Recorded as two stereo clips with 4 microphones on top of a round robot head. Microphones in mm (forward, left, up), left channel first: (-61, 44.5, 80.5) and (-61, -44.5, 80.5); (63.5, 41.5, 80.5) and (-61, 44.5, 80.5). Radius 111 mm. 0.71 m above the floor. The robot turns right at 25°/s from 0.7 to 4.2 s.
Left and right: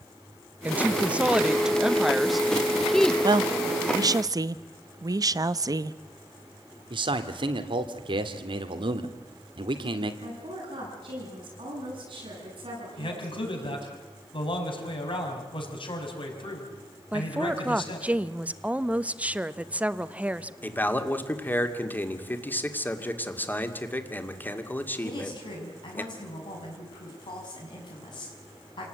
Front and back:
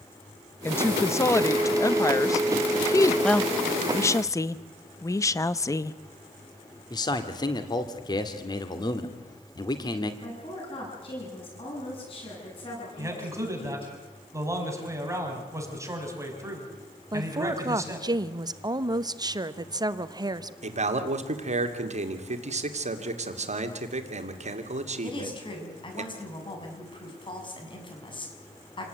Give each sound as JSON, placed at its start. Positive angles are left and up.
{"t": 0.7, "sound": "a woman speaking", "azimuth_deg": -45, "distance_m": 0.8}
{"t": 3.2, "sound": "a woman speaking", "azimuth_deg": -85, "distance_m": 0.8}
{"t": 6.9, "sound": "a man speaking", "azimuth_deg": -60, "distance_m": 2.0}
{"t": 10.2, "sound": "a woman speaking", "azimuth_deg": -50, "distance_m": 9.0}
{"t": 13.0, "sound": "a man speaking", "azimuth_deg": 110, "distance_m": 5.5}
{"t": 17.1, "sound": "a woman speaking", "azimuth_deg": -155, "distance_m": 1.2}
{"t": 20.6, "sound": "a man speaking", "azimuth_deg": 160, "distance_m": 2.5}
{"t": 25.0, "sound": "a woman speaking", "azimuth_deg": 50, "distance_m": 7.0}